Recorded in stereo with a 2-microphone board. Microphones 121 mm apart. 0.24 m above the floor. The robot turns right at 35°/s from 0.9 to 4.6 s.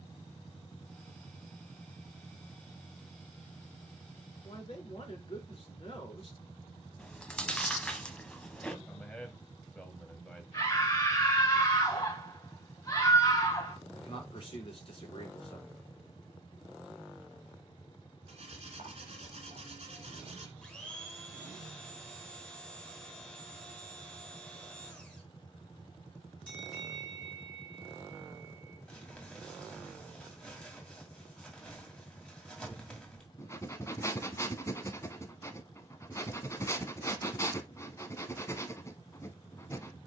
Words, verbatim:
Why, they wanted goodness knows. Come ahead, Feldman invited. Not pursue this disagreement, sir.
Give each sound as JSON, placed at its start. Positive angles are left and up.
{"t": 4.4, "sound": "a man speaking", "side_deg": 40, "distance_m": 3.0}
{"t": 7.0, "sound": "chewing", "side_deg": 10, "distance_m": 0.8}
{"t": 8.9, "sound": "a man speaking", "side_deg": 10, "distance_m": 1.5}
{"t": 10.5, "sound": "a scream", "side_deg": 30, "distance_m": 1.2}
{"t": 13.9, "sound": "a man speaking", "side_deg": 50, "distance_m": 3.0}
{"t": 18.3, "sound": "cutlery clinking", "side_deg": -60, "distance_m": 1.8}
{"t": 20.6, "sound": "a blender", "side_deg": 10, "distance_m": 2.0}
{"t": 26.5, "sound": "a bell", "side_deg": -5, "distance_m": 2.5}
{"t": 28.9, "sound": "crumpling", "side_deg": 10, "distance_m": 1.8}
{"t": 33.4, "sound": "breathing", "side_deg": 25, "distance_m": 0.9}